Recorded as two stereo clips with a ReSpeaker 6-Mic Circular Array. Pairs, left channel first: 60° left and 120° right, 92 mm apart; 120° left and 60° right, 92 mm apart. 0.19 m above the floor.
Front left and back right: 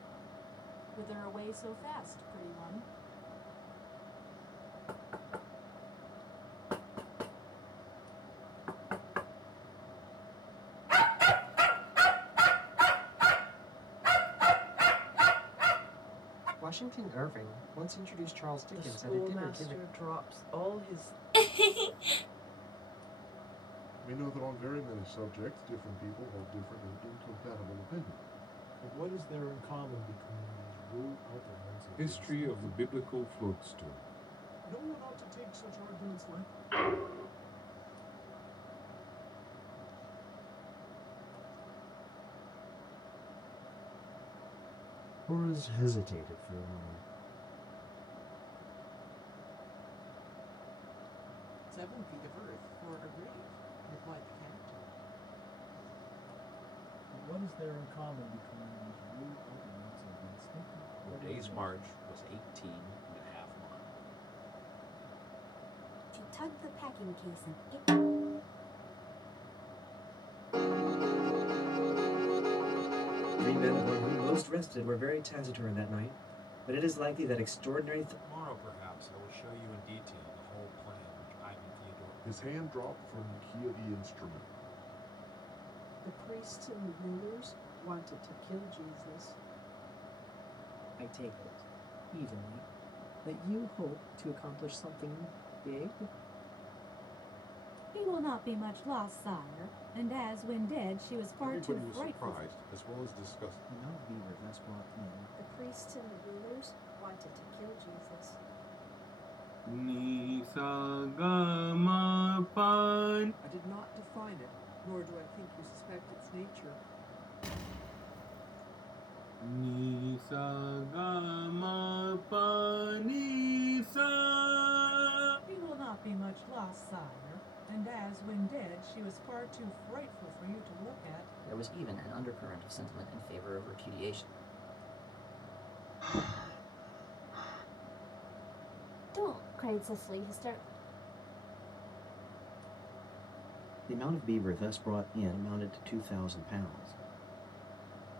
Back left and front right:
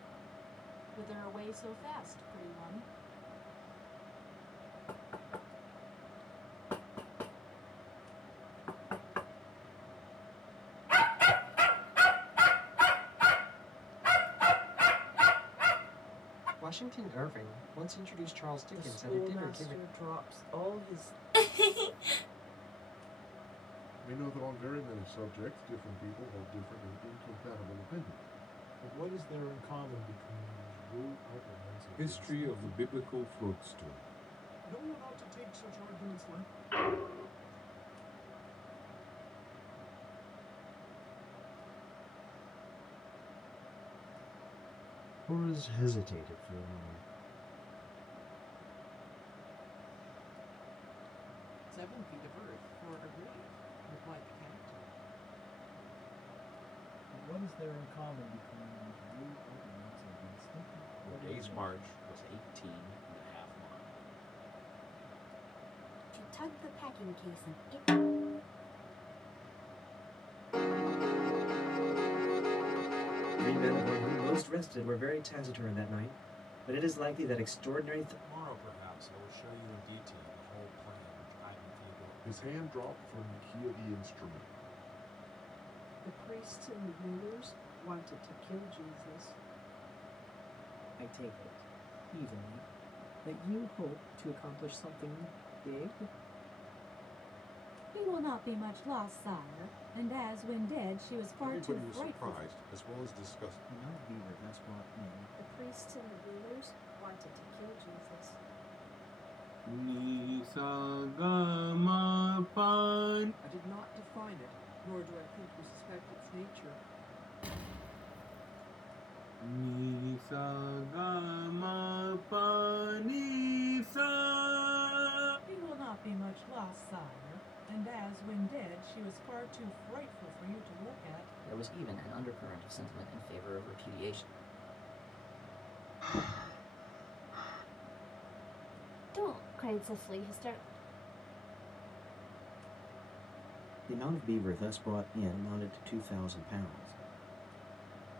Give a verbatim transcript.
Whither away so fast, pretty one? Washington Irving once introduced Charles Dickens at a dinner given. The drops all his... We know that on very many subjects, different people hold different and incompatible opinions. But what is there in common between these rude outlines of history of the biblical floatstone? No one ought to take such arguments like... Horace hesitated for a moment. Seven feet of earth for a grave, replied the captain. But what is there in common between these rude outlines of instinctive... The day's march was eighteen and a half miles. She tugged the packing case and it... Three men among whom most rested were very taciturn that night, but it is likely that extraordinary... Th Tomorrow, perhaps, I will show you in detail the whole plan which Ivan Theodore... His hand dropped from the key of the instrument. The priests and the rulers wanted to kill Jesus. I take it, evenly, that you hope to accomplish something big? He will not be much loss, sire, and as, when dead, she was far Everybody too frightful. Everybody was surprised, as well as disgusted. No beaver thus brought in. The priests and the rulers wanted to kill Jesus. I did not define it, nor do I think you suspect its nature. He will not be much loss, sire. And as, when dead, she was far too frightful for you to look at. There was even an undercurrent of sentiment in favor of repudiation. Don't, cried Cicely, hysterically. The amount of beaver thus brought in amounted to two thousand pounds.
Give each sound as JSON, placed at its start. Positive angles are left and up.
{"t": 0.9, "sound": "a woman speaking", "azimuth_deg": 15, "distance_m": 1.2}
{"t": 4.9, "sound": "knocking", "azimuth_deg": 180, "distance_m": 1.3}
{"t": 10.9, "sound": "a dog barking", "azimuth_deg": -170, "distance_m": 1.6}
{"t": 16.6, "sound": "a man speaking", "azimuth_deg": -140, "distance_m": 1.2}
{"t": 18.8, "sound": "a woman speaking", "azimuth_deg": -45, "distance_m": 1.4}
{"t": 21.3, "sound": "a giggle", "azimuth_deg": 75, "distance_m": 0.6}
{"t": 24.0, "sound": "a man speaking", "azimuth_deg": 130, "distance_m": 1.4}
{"t": 28.8, "sound": "a man speaking", "azimuth_deg": -135, "distance_m": 1.5}
{"t": 32.0, "sound": "a man speaking", "azimuth_deg": -65, "distance_m": 1.2}
{"t": 34.6, "sound": "a man speaking", "azimuth_deg": -140, "distance_m": 1.7}
{"t": 36.7, "sound": "a clunk", "azimuth_deg": 110, "distance_m": 1.5}
{"t": 45.3, "sound": "a man speaking", "azimuth_deg": 60, "distance_m": 1.5}
{"t": 51.7, "sound": "a woman speaking", "azimuth_deg": -165, "distance_m": 2.0}
{"t": 57.1, "sound": "a man speaking", "azimuth_deg": 180, "distance_m": 2.0}
{"t": 61.0, "sound": "a man speaking", "azimuth_deg": 180, "distance_m": 1.5}
{"t": 66.1, "sound": "a woman speaking", "azimuth_deg": 70, "distance_m": 1.3}
{"t": 67.9, "sound": "a snare drum", "azimuth_deg": -160, "distance_m": 0.5}
{"t": 70.5, "sound": "a piano", "azimuth_deg": -150, "distance_m": 1.4}
{"t": 73.4, "sound": "a man speaking", "azimuth_deg": -160, "distance_m": 1.9}
{"t": 78.2, "sound": "a man speaking", "azimuth_deg": -60, "distance_m": 1.4}
{"t": 82.2, "sound": "a man speaking", "azimuth_deg": -85, "distance_m": 1.5}
{"t": 86.0, "sound": "a woman speaking", "azimuth_deg": -135, "distance_m": 1.3}
{"t": 91.0, "sound": "a man speaking", "azimuth_deg": -175, "distance_m": 1.5}
{"t": 97.9, "sound": "a woman speaking", "azimuth_deg": -80, "distance_m": 1.1}
{"t": 101.4, "sound": "a man speaking", "azimuth_deg": 35, "distance_m": 1.1}
{"t": 103.7, "sound": "a man speaking", "azimuth_deg": -175, "distance_m": 2.0}
{"t": 105.4, "sound": "a woman speaking", "azimuth_deg": -90, "distance_m": 1.5}
{"t": 109.7, "sound": "singing", "azimuth_deg": -50, "distance_m": 0.6}
{"t": 113.4, "sound": "a woman speaking", "azimuth_deg": -100, "distance_m": 1.1}
{"t": 117.4, "sound": "an explosion", "azimuth_deg": -5, "distance_m": 0.7}
{"t": 119.4, "sound": "singing", "azimuth_deg": -105, "distance_m": 0.9}
{"t": 125.5, "sound": "a woman speaking", "azimuth_deg": -110, "distance_m": 1.9}
{"t": 131.4, "sound": "a man speaking", "azimuth_deg": 170, "distance_m": 1.2}
{"t": 136.0, "sound": "breathing", "azimuth_deg": -150, "distance_m": 2.5}
{"t": 139.1, "sound": "a woman speaking", "azimuth_deg": 50, "distance_m": 1.2}
{"t": 143.9, "sound": "a man speaking", "azimuth_deg": -60, "distance_m": 1.0}